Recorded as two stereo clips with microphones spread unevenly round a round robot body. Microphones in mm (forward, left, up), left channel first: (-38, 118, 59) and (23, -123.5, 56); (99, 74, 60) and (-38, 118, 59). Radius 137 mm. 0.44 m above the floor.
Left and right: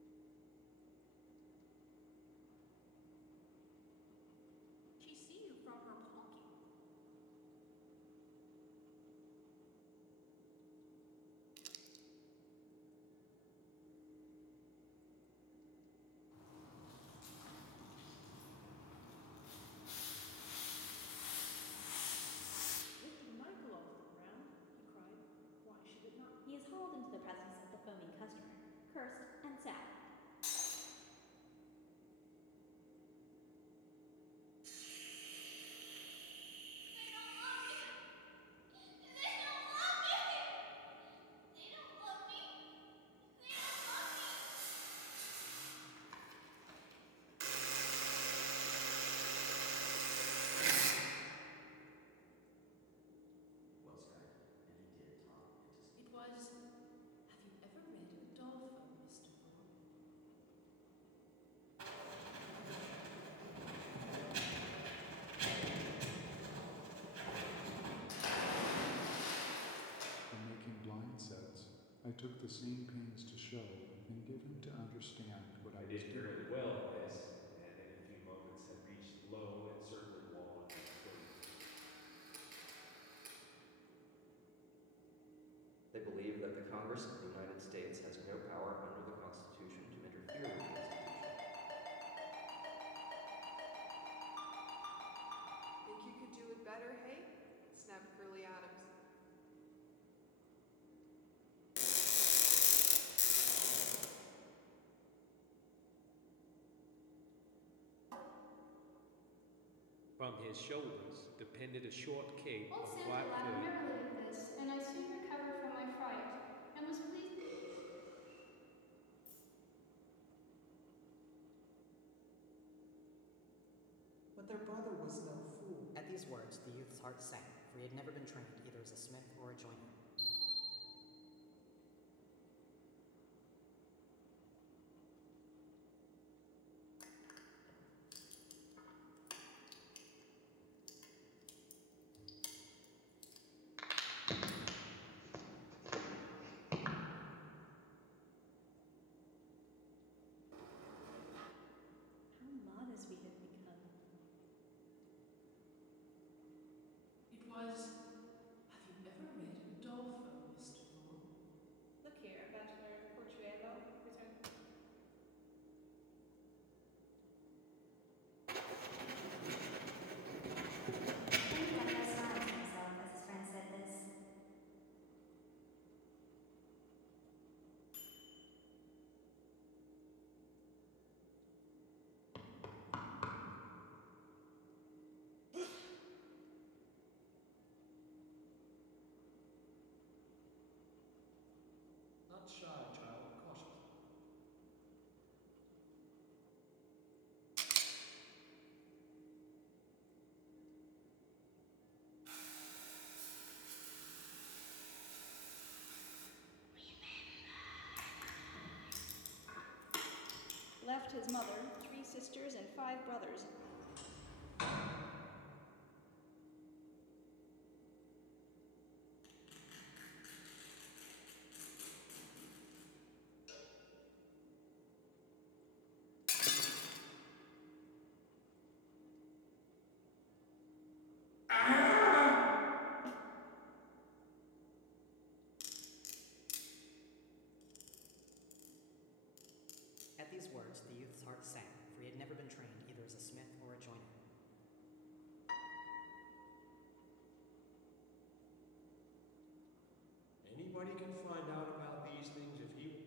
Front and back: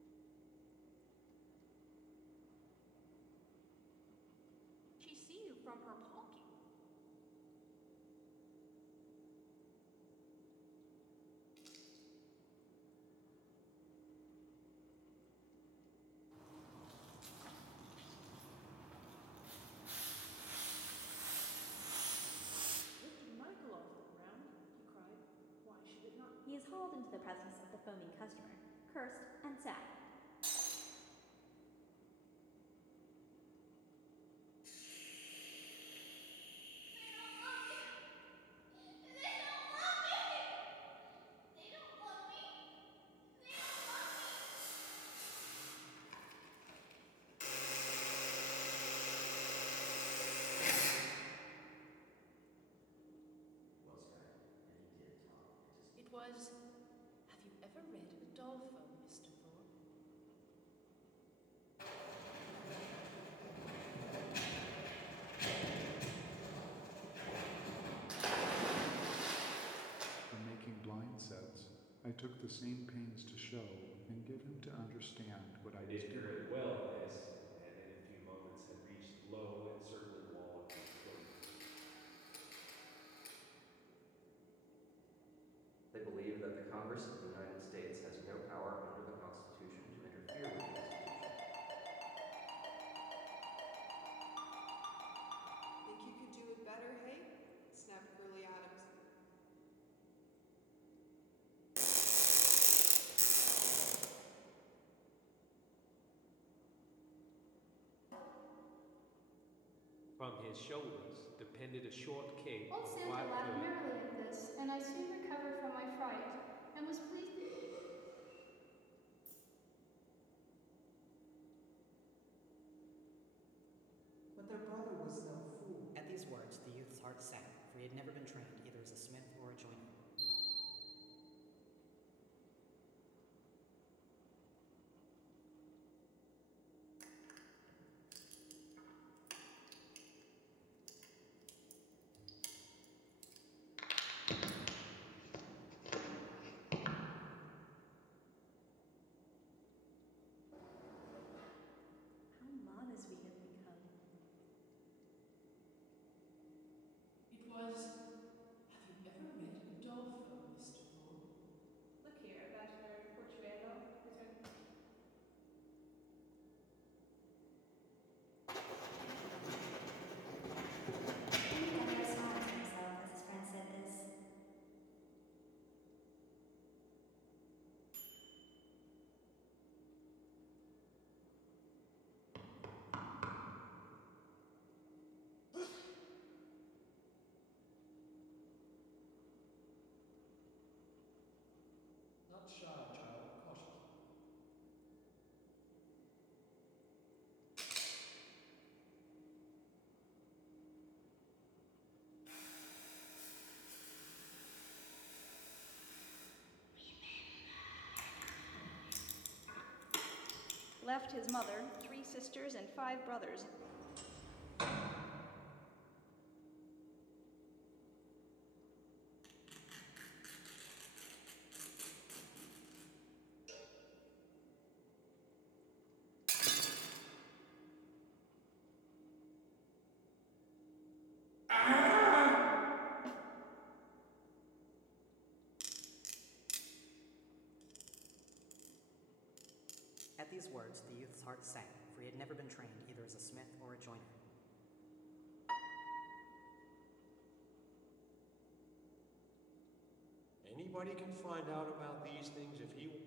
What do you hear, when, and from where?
5.0 s a woman speaking: 80° left, 1.5 m
11.6 s crumpling: 110° right, 0.6 m
16.3 s footsteps: 75° left, 4.5 m; by 22.9 s 110° left, 1.3 m
22.9 s a woman speaking: 140° left, 1.2 m
26.5 s a woman speaking: 50° left, 0.9 m
30.4 s breaking glass: 110° left, 1.8 m
34.6 s a hiss: 45° right, 1.2 m
37.0 s crying: 115° right, 2.5 m
43.5 s breathing: 55° right, 4.5 m
45.8 s tapping: straight ahead, 2 m
47.4 s a buzzer: 45° right, 1.4 m
53.7 s a man speaking: 165° right, 4 m
56.0 s a woman speaking: 75° left, 2 m
61.8 s writing: 45° right, 2 m
68.1 s a splash: 80° left, 3.5 m
70.3 s a man speaking: 55° left, 1.0 m
75.8 s a man speaking: 155° left, 1.8 m
80.7 s a camera shutter: 15° right, 3.5 m
85.9 s a man speaking: 130° right, 1.8 m
90.3 s a ringtone: 25° left, 2.5 m
95.9 s a woman speaking: 5° left, 1.4 m
101.8 s crushing: 100° left, 1.1 m
108.1 s a cupboard door: 65° right, 1.5 m
110.2 s a man speaking: 105° right, 1.0 m
112.7 s a woman speaking: 95° left, 3.5 m
117.4 s a bird: 65° right, 4.5 m
119.2 s a dropped coin: 40° left, 4.5 m
124.4 s a woman speaking: 140° right, 2 m
126.0 s a man speaking: 175° left, 1.2 m
130.2 s a bell: 40° right, 5 m
137.0 s crushing: 175° left, 1.3 m
143.8 s a crack: 5° left, 1.3 m
150.5 s a sliding door: 95° right, 0.9 m
152.3 s a woman speaking: 70° right, 1.1 m
157.3 s a woman speaking: 15° left, 5 m
162.0 s a woman speaking: 140° right, 2 m
164.4 s a pop: 105° right, 0.7 m
168.5 s writing: 70° right, 1.1 m
171.5 s a woman speaking: 25° left, 4 m
177.9 s a microwave: 145° left, 3 m
182.3 s knocking: 170° left, 1.6 m
185.5 s a sneeze: 45° right, 0.8 m
192.3 s a man speaking: 35° right, 2.5 m
197.6 s a camera shutter: 105° right, 0.8 m
202.2 s breathing: 60° right, 1.8 m
206.4 s whispering: 10° left, 2.5 m
208.0 s crushing: 30° left, 1.7 m
210.8 s a woman speaking: 60° left, 0.9 m
213.6 s a sliding door: 110° left, 5.5 m
219.2 s tearing paper: 70° left, 3 m
223.5 s a cowbell: 125° left, 2 m
226.3 s breaking glass: 160° left, 0.9 m
231.5 s a shout: 145° left, 1.5 m
233.1 s a snare drum: 90° left, 1.1 m
235.6 s cutlery clinking: 75° left, 1.3 m
240.2 s a man speaking: 50° left, 1.1 m
245.5 s a piano: 65° left, 0.8 m
250.4 s a man speaking: 75° left, 1.8 m